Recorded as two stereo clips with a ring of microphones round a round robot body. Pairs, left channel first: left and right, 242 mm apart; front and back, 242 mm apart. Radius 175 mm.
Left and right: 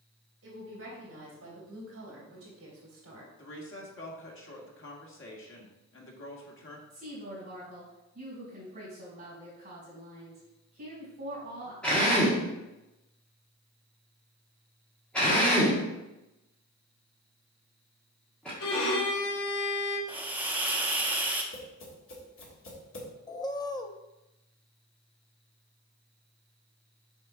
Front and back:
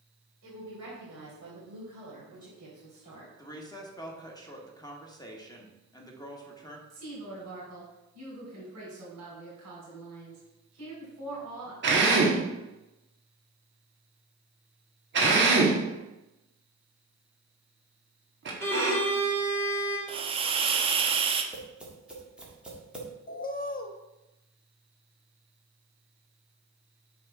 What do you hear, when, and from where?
0.4 s a woman speaking: 135° right, 3 m; by 3.3 s 105° right, 3 m
3.4 s a woman speaking: 70° left, 1.7 m
6.9 s a woman speaking: 160° right, 3 m
11.8 s a drill: 175° left, 1.6 m
18.6 s a violin: 80° left, 2.5 m
20.1 s a hiss: 160° right, 0.5 m
21.5 s tapping: 95° left, 1.8 m
23.3 s a bird: 25° left, 0.7 m